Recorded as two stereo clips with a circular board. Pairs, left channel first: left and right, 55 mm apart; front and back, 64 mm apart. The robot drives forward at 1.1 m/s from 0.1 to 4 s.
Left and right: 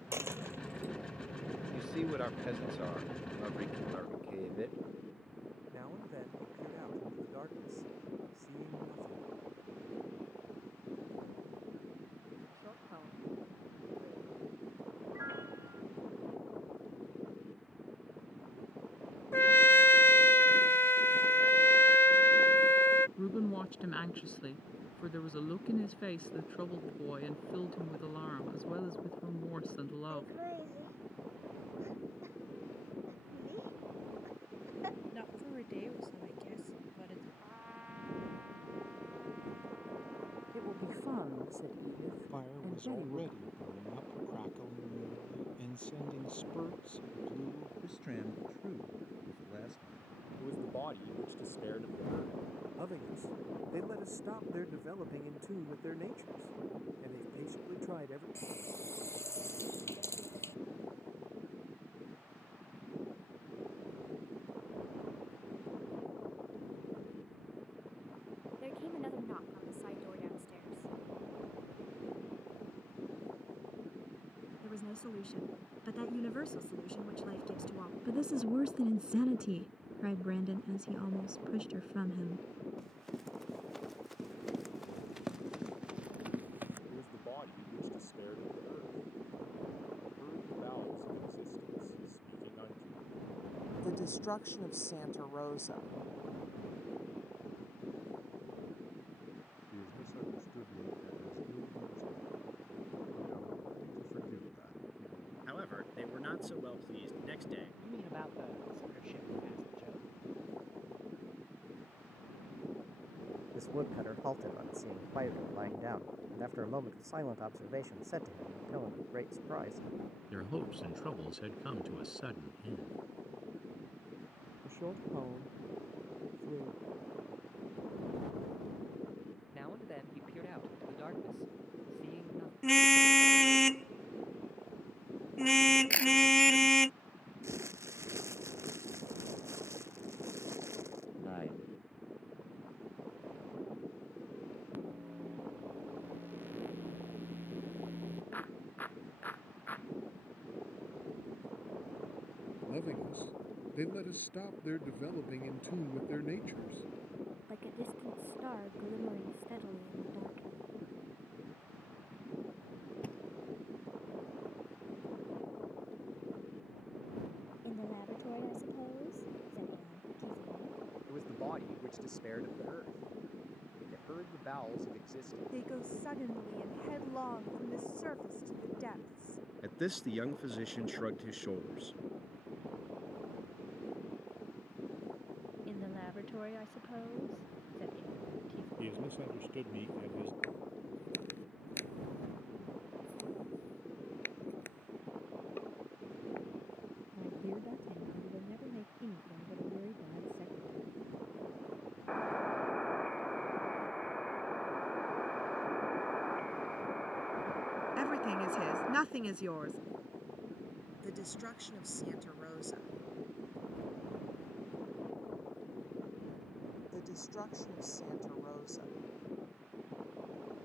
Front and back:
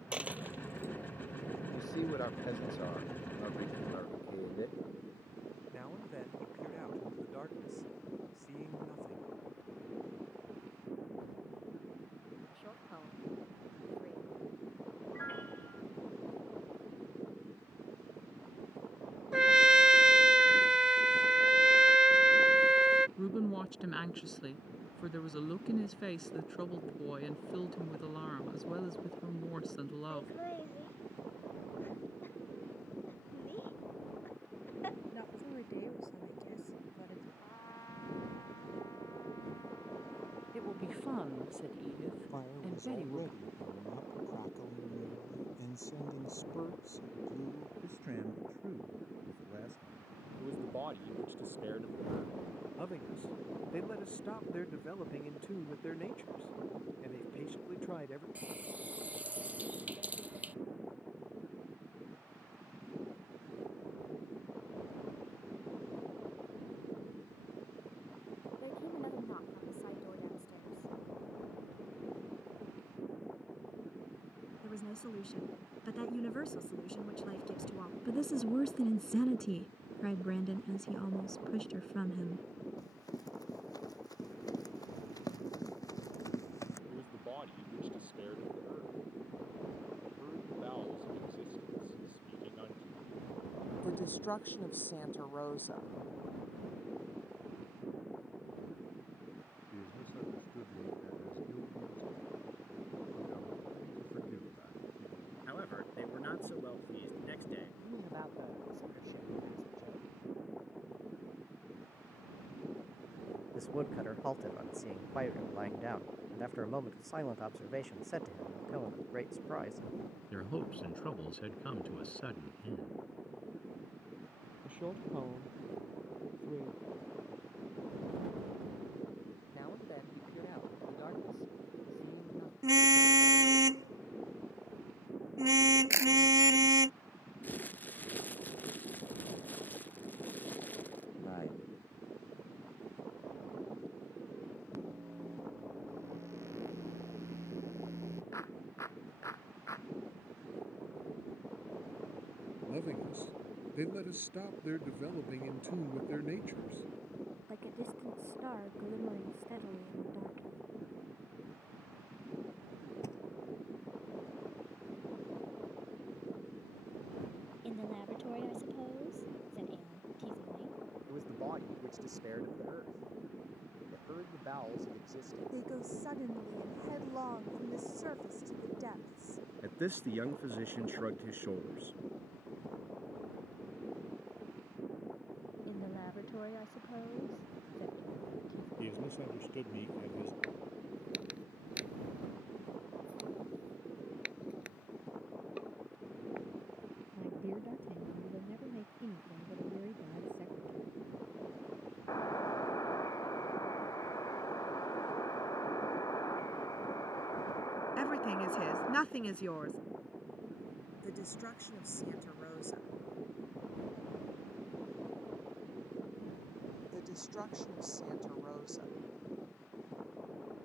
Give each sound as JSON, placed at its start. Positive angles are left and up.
{"t": 0.1, "sound": "a dropped coin", "azimuth_deg": -110}
{"t": 1.7, "sound": "a man speaking", "azimuth_deg": -10}
{"t": 5.7, "sound": "a man speaking", "azimuth_deg": -95}
{"t": 12.5, "sound": "a woman speaking", "azimuth_deg": -90}
{"t": 15.1, "sound": "a piano", "azimuth_deg": -60}
{"t": 19.3, "sound": "a trumpet", "azimuth_deg": 105}
{"t": 23.2, "sound": "a woman speaking", "azimuth_deg": 75}
{"t": 30.1, "sound": "laughter", "azimuth_deg": -55}
{"t": 35.1, "sound": "a woman speaking", "azimuth_deg": 5}
{"t": 37.4, "sound": "a trumpet", "azimuth_deg": -25}
{"t": 40.5, "sound": "a woman speaking", "azimuth_deg": -100}
{"t": 42.3, "sound": "a man speaking", "azimuth_deg": 25}
{"t": 47.8, "sound": "a man speaking", "azimuth_deg": -160}
{"t": 50.4, "sound": "a man speaking", "azimuth_deg": 130}
{"t": 52.7, "sound": "a man speaking", "azimuth_deg": -75}
{"t": 58.4, "sound": "a running tap", "azimuth_deg": 115}
{"t": 68.6, "sound": "a woman speaking", "azimuth_deg": -5}
{"t": 74.6, "sound": "a woman speaking", "azimuth_deg": 55}
{"t": 78.0, "sound": "a woman speaking", "azimuth_deg": -65}
{"t": 82.8, "sound": "running footsteps", "azimuth_deg": 10}
{"t": 86.9, "sound": "a man speaking", "azimuth_deg": 115}
{"t": 93.8, "sound": "a woman speaking", "azimuth_deg": 55}
{"t": 99.7, "sound": "a man speaking", "azimuth_deg": 65}
{"t": 105.5, "sound": "a man speaking", "azimuth_deg": -5}
{"t": 107.8, "sound": "a man speaking", "azimuth_deg": -165}
{"t": 113.5, "sound": "a man speaking", "azimuth_deg": -85}
{"t": 120.3, "sound": "a man speaking", "azimuth_deg": -25}
{"t": 124.6, "sound": "a woman speaking", "azimuth_deg": -110}
{"t": 129.5, "sound": "a man speaking", "azimuth_deg": 0}
{"t": 132.6, "sound": "a car horn", "azimuth_deg": 175}
{"t": 135.9, "sound": "a camera shutter", "azimuth_deg": 150}
{"t": 137.4, "sound": "crumpling", "azimuth_deg": -60}
{"t": 141.2, "sound": "a man speaking", "azimuth_deg": 30}
{"t": 144.7, "sound": "a microwave", "azimuth_deg": -140}
{"t": 148.3, "sound": "a clap", "azimuth_deg": 35}
{"t": 152.7, "sound": "a man speaking", "azimuth_deg": 135}
{"t": 157.5, "sound": "a woman speaking", "azimuth_deg": -135}
{"t": 163.0, "sound": "a thud", "azimuth_deg": 30}
{"t": 167.6, "sound": "a woman speaking", "azimuth_deg": 95}
{"t": 171.1, "sound": "a man speaking", "azimuth_deg": 170}
{"t": 175.5, "sound": "a woman speaking", "azimuth_deg": 160}
{"t": 179.6, "sound": "a man speaking", "azimuth_deg": -170}
{"t": 185.7, "sound": "a woman speaking", "azimuth_deg": 5}
{"t": 188.8, "sound": "a man speaking", "azimuth_deg": -45}
{"t": 190.4, "sound": "a crack", "azimuth_deg": 115}
{"t": 197.2, "sound": "a woman speaking", "azimuth_deg": -130}
{"t": 202.1, "sound": "a buzzer", "azimuth_deg": 10}
{"t": 208.0, "sound": "a woman speaking", "azimuth_deg": -45}
{"t": 211.0, "sound": "a woman speaking", "azimuth_deg": 0}
{"t": 216.9, "sound": "a woman speaking", "azimuth_deg": 100}